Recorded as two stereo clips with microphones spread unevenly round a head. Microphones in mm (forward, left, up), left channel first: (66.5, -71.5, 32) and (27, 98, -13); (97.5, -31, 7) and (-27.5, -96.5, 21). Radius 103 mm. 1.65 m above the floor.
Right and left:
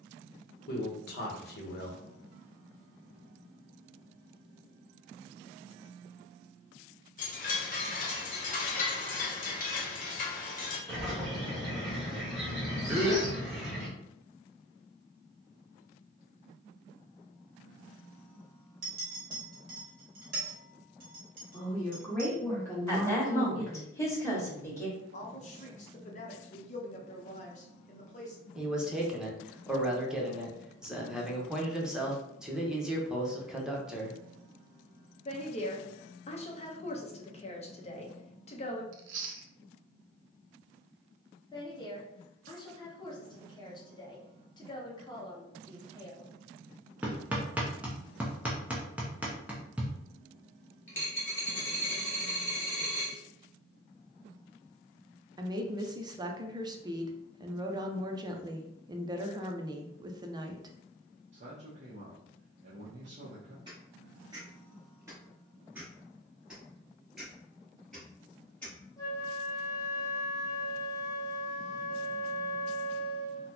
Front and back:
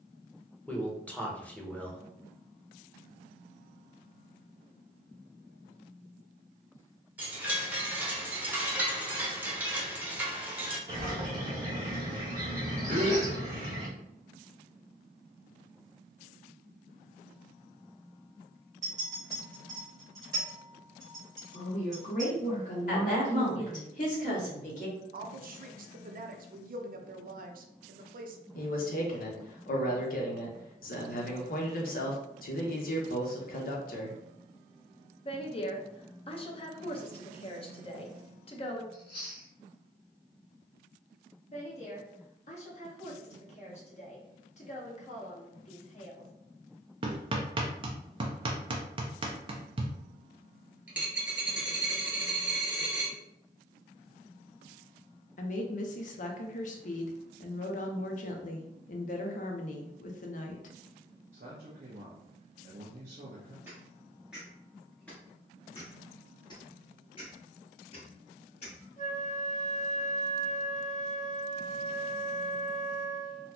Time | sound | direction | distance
0.7 | a man speaking | 55° right | 1.0 m
7.2 | a chime | 80° right | 0.9 m
10.9 | a bird | 135° right | 1.4 m
12.9 | a gasp | 130° left | 1.1 m
18.8 | a clink | 150° left | 1.3 m
21.5 | a woman speaking | straight ahead | 1.0 m
22.9 | a woman speaking | straight ahead | 1.9 m
25.0 | a woman speaking | 130° right | 0.7 m
28.6 | a man speaking | 10° left | 1.0 m
35.2 | a woman speaking | 25° right | 0.9 m
38.9 | chewing | 95° left | 0.5 m
41.5 | a woman speaking | 10° right | 1.5 m
47.0 | hammering | 160° right | 0.5 m
50.9 | a dropped coin | 95° right | 1.8 m
55.4 | a woman speaking | 30° left | 0.6 m
61.3 | a man speaking | 155° left | 0.7 m
63.6 | footsteps | 170° left | 1.7 m
69.0 | a flute | 5° right | 1.5 m